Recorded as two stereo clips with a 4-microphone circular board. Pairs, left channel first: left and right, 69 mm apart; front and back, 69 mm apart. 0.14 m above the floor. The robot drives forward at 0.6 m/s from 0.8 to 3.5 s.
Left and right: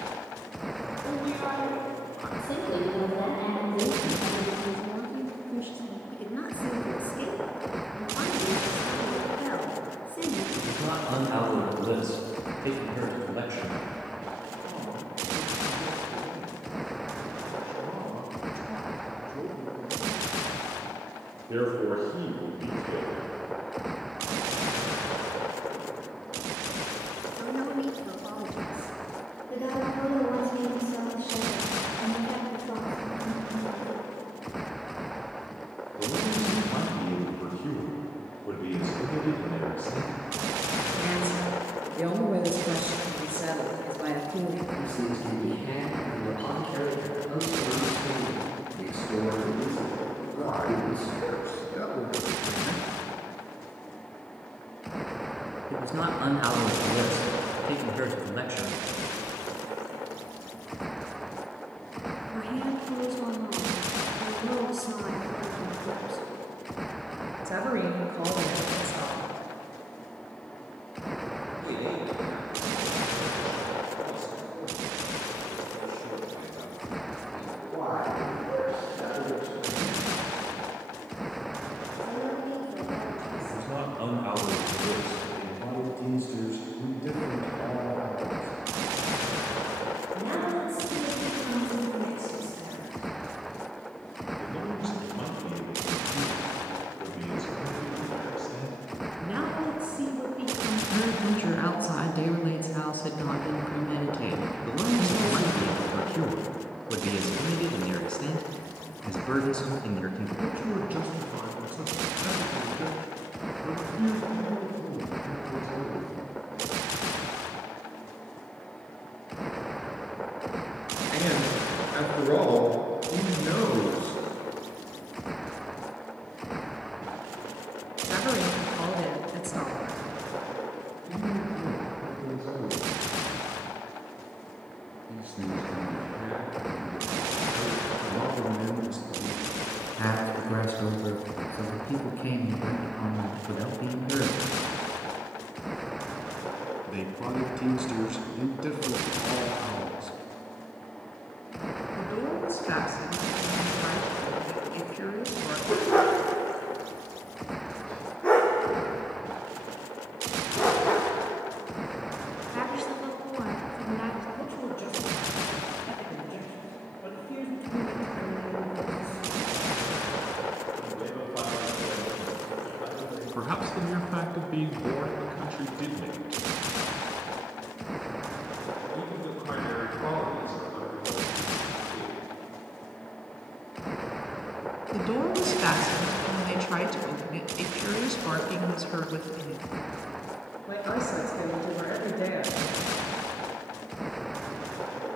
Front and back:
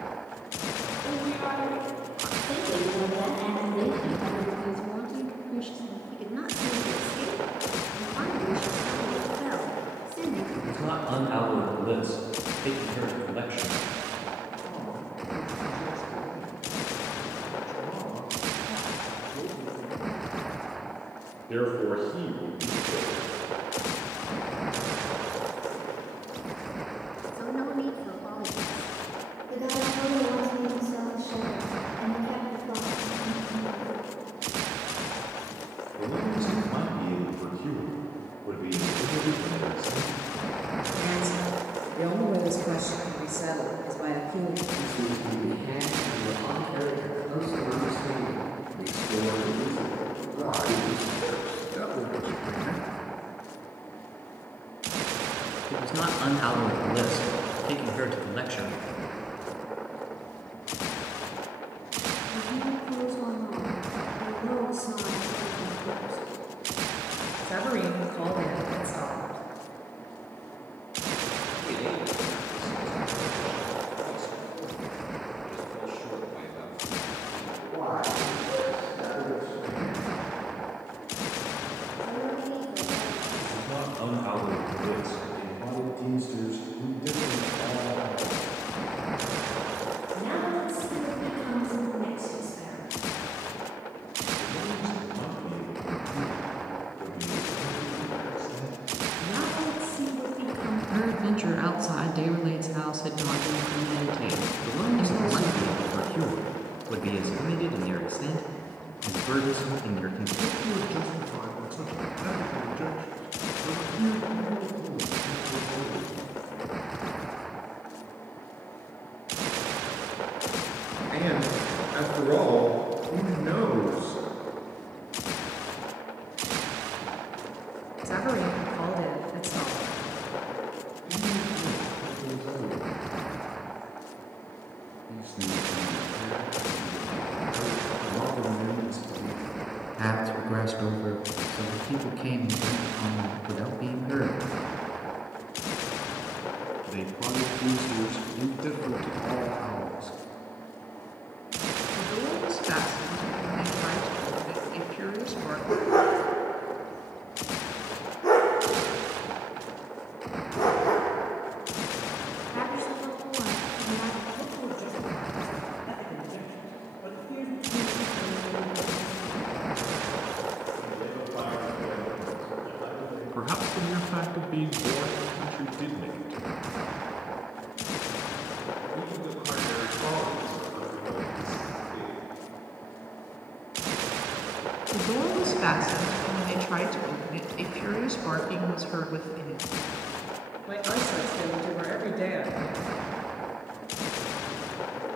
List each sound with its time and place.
1.0 s a woman speaking: 50° right, 1.4 m; by 2.3 s 135° right, 1.4 m
2.4 s a woman speaking: 70° left, 4 m; by 4.5 s 80° left, 3.5 m
4.6 s a woman speaking: 65° right, 1.8 m
6.1 s a woman speaking: 120° left, 1.4 m
10.6 s a man speaking: 125° right, 3 m
14.6 s a man speaking: 35° right, 2.5 m
21.5 s a man speaking: 100° right, 2.5 m
27.3 s a woman speaking: 35° right, 1.4 m
29.5 s a woman speaking: 145° left, 4 m
36.0 s a man speaking: 155° left, 4 m
41.0 s a woman speaking: 150° right, 1.8 m
44.7 s a man speaking: 160° left, 5 m
50.2 s a man speaking: 55° left, 1.7 m
55.7 s a man speaking: 75° right, 1.5 m
62.3 s a woman speaking: straight ahead, 2 m
67.5 s a woman speaking: 60° right, 2.0 m
71.6 s a man speaking: 100° right, 2.5 m
77.6 s a man speaking: 165° right, 5.5 m
82.0 s a woman speaking: 135° right, 4.5 m
83.4 s a man speaking: 140° right, 2.5 m
85.3 s a man speaking: 45° left, 5 m
90.1 s a woman speaking: 135° right, 5 m
94.4 s a man speaking: 10° left, 3.5 m
99.2 s a woman speaking: 150° right, 1.5 m
100.9 s a woman speaking: 120° left, 1.3 m
104.7 s a man speaking: 35° left, 1.2 m
110.4 s a man speaking: 130° right, 1.6 m
114.3 s a man speaking: 130° left, 4 m
121.1 s a man speaking: 140° left, 1.8 m
128.1 s a woman speaking: 5° left, 1.4 m
131.1 s a man speaking: 95° right, 2.5 m
135.1 s a man speaking: 140° right, 1.3 m
138.0 s a man speaking: 165° right, 2 m
140.0 s a man speaking: 90° left, 1.5 m
146.9 s a man speaking: 35° right, 1.2 m
152.0 s a woman speaking: 110° left, 1.3 m
155.7 s a dog barking: 15° left, 2 m
162.5 s a woman speaking: 15° right, 1.5 m
164.3 s a man speaking: 35° left, 3.5 m
170.8 s a man speaking: 175° left, 4.5 m
173.3 s a man speaking: 145° right, 1.1 m
178.9 s a man speaking: 150° left, 4.5 m
184.9 s a woman speaking: 25° left, 1.1 m
190.7 s a woman speaking: 80° left, 2.5 m